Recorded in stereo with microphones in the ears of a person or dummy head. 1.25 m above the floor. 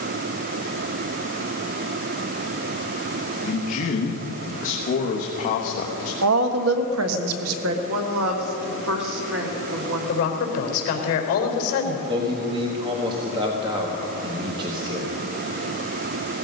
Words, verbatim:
In June, explorers passed out. All the little presents were spread. One love's first strength of what the rocker boats got there all of a sudden. Floating almost without doubt, beaches here.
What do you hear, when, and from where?
3.5 s a man speaking: 45° left (ahead or behind), 1.4 m
6.2 s a woman speaking: 85° right, 1.3 m
7.9 s a woman speaking: 65° right (ahead or behind), 2.5 m
10.1 s a woman speaking: 50° left (ahead or behind), 4 m
12.1 s a man speaking: 25° right (ahead or behind), 1.4 m